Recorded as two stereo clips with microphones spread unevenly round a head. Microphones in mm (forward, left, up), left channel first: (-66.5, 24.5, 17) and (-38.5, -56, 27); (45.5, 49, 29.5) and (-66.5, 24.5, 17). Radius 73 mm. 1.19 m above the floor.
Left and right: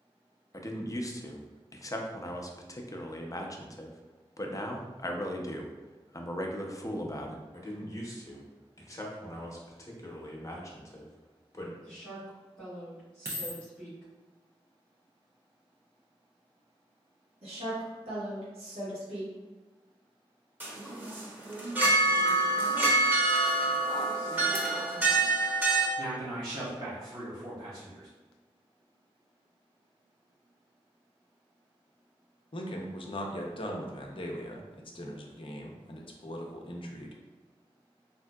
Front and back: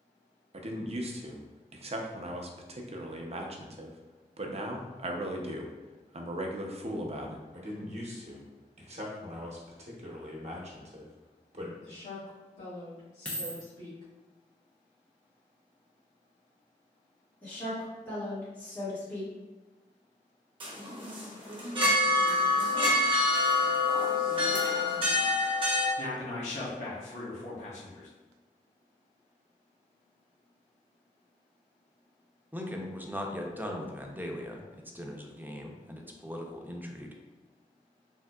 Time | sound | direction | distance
0.5 | a man speaking | 160° left | 0.5 m
7.5 | a man speaking | 165° left | 0.8 m
11.8 | a woman speaking | 25° left | 1.7 m
13.2 | a dropped coin | 50° right | 0.5 m
17.4 | a woman speaking | 65° right | 1.3 m
20.6 | a chime | 140° right | 1.0 m
26.0 | a man speaking | 15° right | 0.8 m
32.5 | a man speaking | 120° left | 0.5 m